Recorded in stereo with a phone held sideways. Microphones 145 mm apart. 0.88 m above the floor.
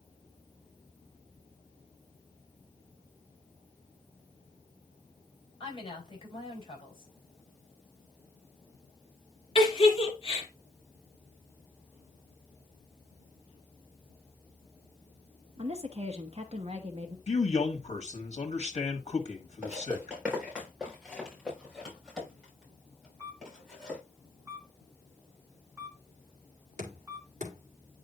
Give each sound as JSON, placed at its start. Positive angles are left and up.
{"t": 5.6, "sound": "a woman speaking", "side_deg": 35, "distance_m": 4.5}
{"t": 9.6, "sound": "a giggle", "side_deg": 40, "distance_m": 2.0}
{"t": 15.6, "sound": "a woman speaking", "side_deg": -45, "distance_m": 1.1}
{"t": 17.3, "sound": "a man speaking", "side_deg": 45, "distance_m": 1.3}
{"t": 19.6, "sound": "footsteps", "side_deg": -10, "distance_m": 4.5}
{"t": 23.2, "sound": "a camera shutter", "side_deg": -20, "distance_m": 4.0}
{"t": 26.8, "sound": "knocking", "side_deg": -60, "distance_m": 2.0}